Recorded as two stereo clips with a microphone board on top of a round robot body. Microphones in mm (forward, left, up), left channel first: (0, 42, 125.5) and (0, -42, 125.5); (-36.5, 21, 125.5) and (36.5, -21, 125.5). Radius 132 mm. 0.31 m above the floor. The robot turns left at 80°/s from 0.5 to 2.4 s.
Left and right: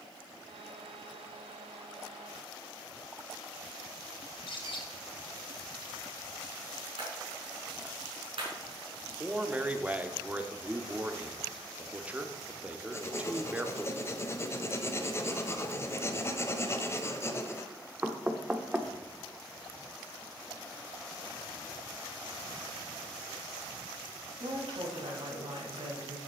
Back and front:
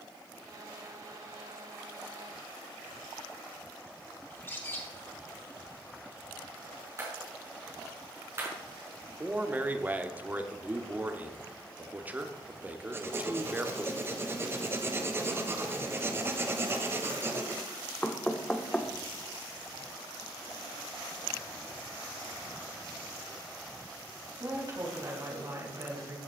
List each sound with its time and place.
4.3 s a bird: 90° left, 2.5 m
7.0 s a clap: 90° right, 5 m
9.2 s a man speaking: 50° right, 1.4 m
12.9 s writing: 30° left, 1.2 m
18.0 s knocking: 150° right, 1.3 m
24.4 s a woman speaking: 85° right, 3.5 m